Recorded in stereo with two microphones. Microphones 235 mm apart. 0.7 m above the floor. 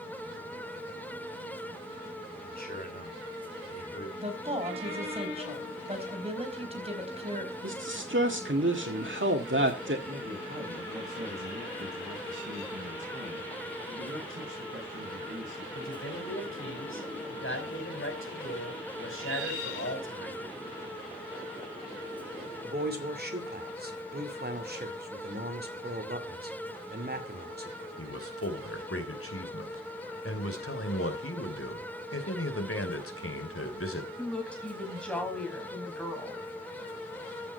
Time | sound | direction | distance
2.4 | a man speaking | 45° left (ahead or behind) | 3 m
4.2 | a woman speaking | 25° right (ahead or behind) | 4 m
7.6 | a man speaking | 60° right (ahead or behind) | 1.8 m
10.1 | a man speaking | 60° right (ahead or behind) | 4.5 m
15.7 | a man speaking | 65° left (ahead or behind) | 5.5 m
22.6 | a man speaking | 45° right (ahead or behind) | 2.5 m
28.0 | a man speaking | 75° left (ahead or behind) | 3 m
34.2 | a woman speaking | 5° left (ahead or behind) | 4.5 m